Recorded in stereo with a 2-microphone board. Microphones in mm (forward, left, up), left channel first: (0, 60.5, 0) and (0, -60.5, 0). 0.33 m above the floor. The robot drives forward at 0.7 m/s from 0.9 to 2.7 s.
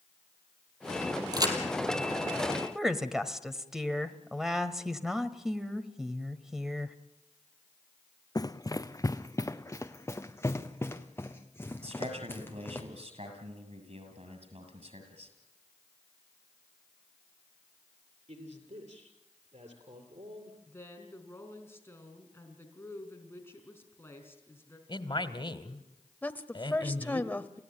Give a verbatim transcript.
Where is Augustus, dear? Alas, he's not here, here, here. The structure of the glacier was strikingly revealed on its melting surface. It is this that caused all. Then the rolling stone and the groove in which it was placed is very. In my name. That's the and first time I've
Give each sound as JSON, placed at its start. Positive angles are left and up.
{"t": 1.3, "sound": "a crack", "side_deg": -35, "distance_m": 3.5}
{"t": 2.8, "sound": "a woman speaking", "side_deg": -5, "distance_m": 1.4}
{"t": 8.3, "sound": "running footsteps", "side_deg": 30, "distance_m": 0.9}
{"t": 11.8, "sound": "a man speaking", "side_deg": -60, "distance_m": 6.5}
{"t": 18.3, "sound": "a man speaking", "side_deg": -70, "distance_m": 7.0}
{"t": 20.7, "sound": "a woman speaking", "side_deg": 20, "distance_m": 4.0}
{"t": 24.9, "sound": "a man speaking", "side_deg": 40, "distance_m": 1.8}
{"t": 26.2, "sound": "a woman speaking", "side_deg": 15, "distance_m": 1.2}